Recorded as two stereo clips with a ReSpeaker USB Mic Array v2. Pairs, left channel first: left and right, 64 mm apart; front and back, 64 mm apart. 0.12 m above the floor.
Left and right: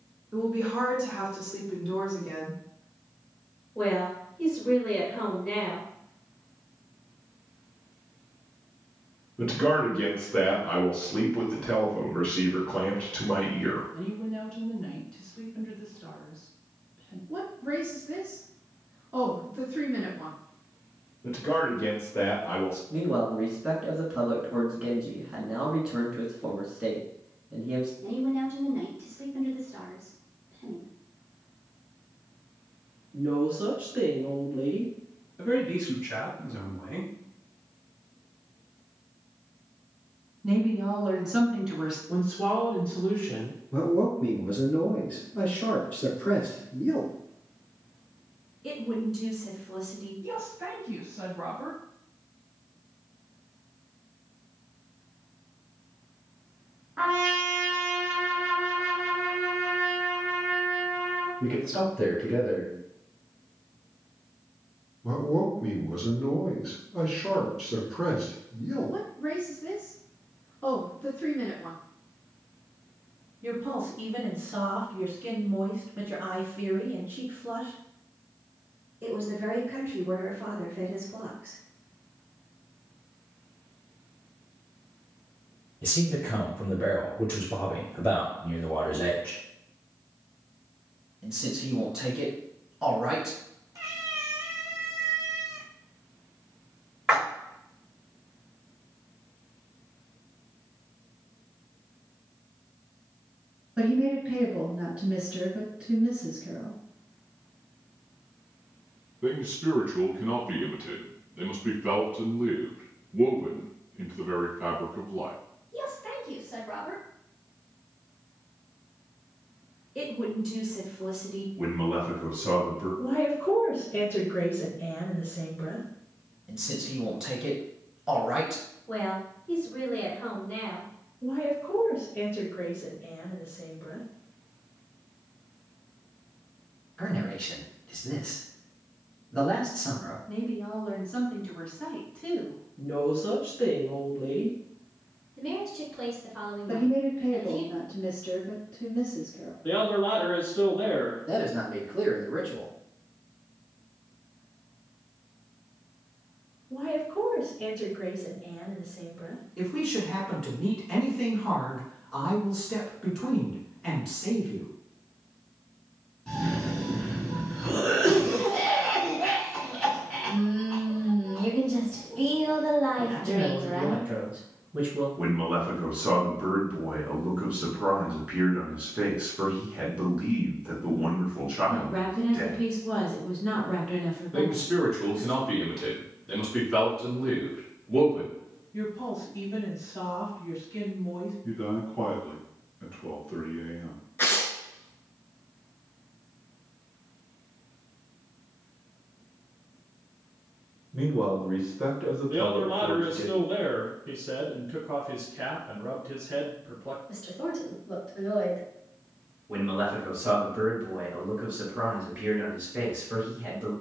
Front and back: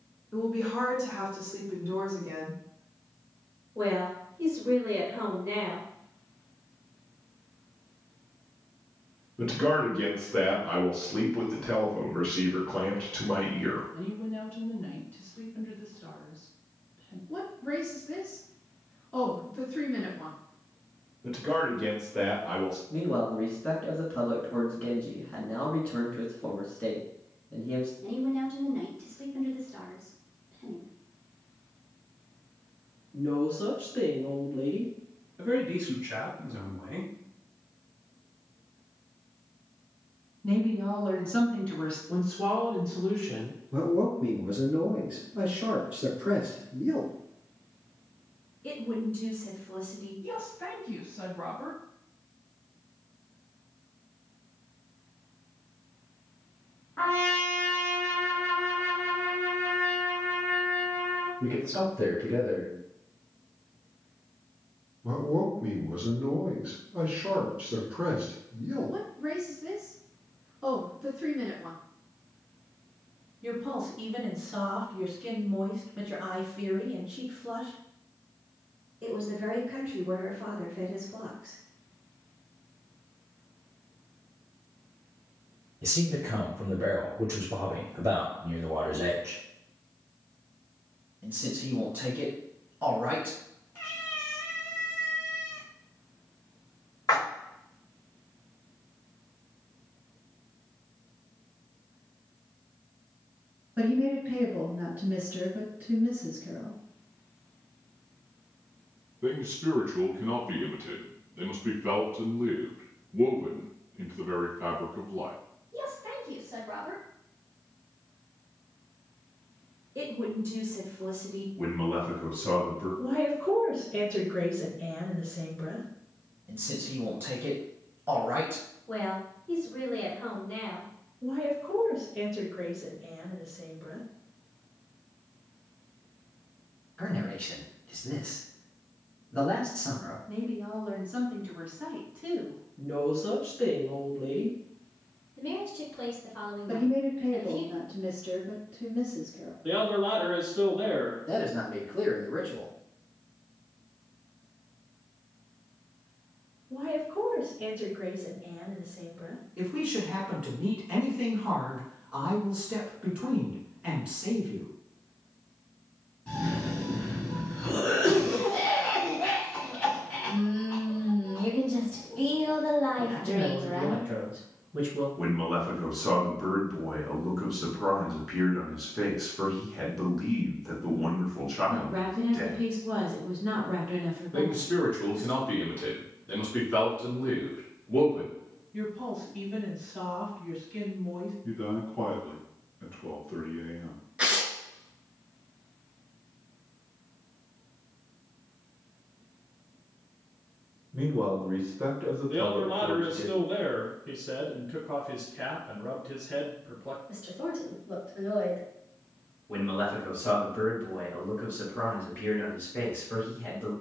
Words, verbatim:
It will be hard to have to sleep indoors again. Well, he's really at home now. But to guard against that, I will sleep with the telephone receiver clamped to my ear. Then he went out in the night to sleep under the stars. Pen- What race is this? Oh, the three minute one. But to guard against that, I will. Meanwhile, the respect of the public towards Genji had now returned to its former state, and he himself. Then he went out in the night to sleep under the stars, penning. No such thing, old lady. A very decent chap in his own way. Maybe I'll learn something to res- When swallowed in solution. What woke me was a noise, a sharp, suppressed yelp. It wouldn't do, said Felicity. Yes, thank you, said Robert. We can stop there together. What woke me was a noise, a sharp, suppressed yelp. What race is this? Oh, the three minute one. Your pulse even and soft, your skin moist, but your eye fiery and cheek flushed. It was the very country where her father fed his flocks. It seemed to come from the barrel, which was bobbing about near the water's edge. And since he won't take it, all right. But he made it payable not to Mister but to Missus Carroll. Things spiritual cannot be imitated. They must be felt and lived, woven into the very fabric of life. Yes, thank you, said Robert. It wouldn't do, said Felicity. When Malefico saw the bird. Why, of course, answered Grace and Anne in the same breath. And since he won't take it, all right. Well, he's really at home now. Why, of course, answered Grace and Anne in the same breath. Her narration is this. The last summer. Maybe I'll learn something to recite, too. No such thing, old lady. The marriage took place the following but month. But he made it payable few... not to Mister but to Missus Carroll. The other ladder is still there. That is not made clear in the ritual. Why, of course, answered Grace and Anne in the same breath. If we should happen to meet anything hard, I will step between and save you. mm, you can just feel the life drain around. Electrodes, which will. When Malefico saw the bird boy, a look of surprise appeared on his face, for he had believed that the wonderful child. But rapid as dead. The pace was, it was not rapid enough for both. Things spiritual cannot be imitated. They must be felt and lived, woven. Your pulse even and soft, your skin moist. He died quietly at twelve thirty a.m. Meanwhile, the respect of the, the public. The other ladder is still there, he said, and took off his cap and rubbed his head perplexed. Mister Thornton looked annoyed. When Malefico saw the bird boy, a look of surprise appeared on his face, for he had believed.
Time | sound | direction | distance
0.3 | a woman speaking | 70° right | 1.2 m
3.8 | a woman speaking | 150° left | 1.6 m
9.4 | a man speaking | 50° left | 1.2 m
13.9 | a woman speaking | 20° left | 1.4 m
17.3 | a woman speaking | 65° right | 1.5 m
21.2 | a man speaking | 100° left | 1.4 m
22.9 | a man speaking | 30° right | 1.1 m
28.0 | a woman speaking | 105° right | 1.3 m
33.1 | a woman speaking | 40° right | 1.4 m
35.4 | a man speaking | 130° left | 2.0 m
40.4 | a woman speaking | 25° right | 1.0 m
42.1 | a woman speaking | 60° left | 1.5 m
43.7 | a man speaking | 130° left | 1.7 m
48.6 | a woman speaking | 10° right | 1.1 m
50.2 | a woman speaking | 45° right | 1.7 m
57.0 | a trumpet | 35° right | 1.0 m
61.4 | a man speaking | 160° left | 1.5 m
65.0 | a man speaking | 175° left | 1.1 m
68.9 | a woman speaking | 115° left | 1.3 m
73.4 | a woman speaking | 105° right | 1.7 m
79.0 | a woman speaking | 110° right | 1.4 m
85.8 | a man speaking | 155° left | 1.6 m
91.2 | a man speaking | 165° right | 1.7 m
93.8 | a cat meowing | 60° right | 1.3 m
97.1 | a splash | 10° right | 1.1 m
103.8 | a woman speaking | 155° right | 1.6 m
109.2 | a man speaking | 145° right | 1.4 m
115.7 | a woman speaking | 165° left | 1.6 m
120.0 | a woman speaking | 170° left | 1.3 m
121.6 | a man speaking | 40° right | 2.0 m
123.0 | a woman speaking | 65° left | 1.3 m
126.5 | a man speaking | 165° right | 1.3 m
128.9 | a woman speaking | 50° left | 1.3 m
131.2 | a woman speaking | 95° left | 1.6 m
137.0 | a man speaking | 35° left | 1.2 m
140.3 | a woman speaking | 145° left | 1.1 m
142.8 | a woman speaking | 65° left | 1.8 m
145.4 | a woman speaking | 5° right | 1.9 m
146.7 | a woman speaking | 130° left | 1.4 m
149.6 | a man speaking | 115° left | 1.3 m
151.3 | a man speaking | 50° right | 1.2 m
156.7 | a woman speaking | 160° left | 1.5 m
159.6 | a woman speaking | 155° left | 1.3 m
166.3 | a cough | 30° left | 1.1 m
173.0 | a man speaking | 130° right | 1.4 m
175.2 | a man speaking | 90° right | 1.1 m
181.7 | a woman speaking | 155° left | 1.0 m
184.3 | a man speaking | 5° left | 1.1 m
188.7 | a woman speaking | 85° left | 1.8 m
191.4 | a man speaking | 40° left | 1.5 m
194.2 | tearing paper | 120° left | 0.7 m
200.9 | a man speaking | 160° right | 1.2 m
202.3 | a man speaking | 75° right | 1.9 m
207.1 | a woman speaking | 150° left | 1.6 m
209.5 | a man speaking | 40° right | 2.0 m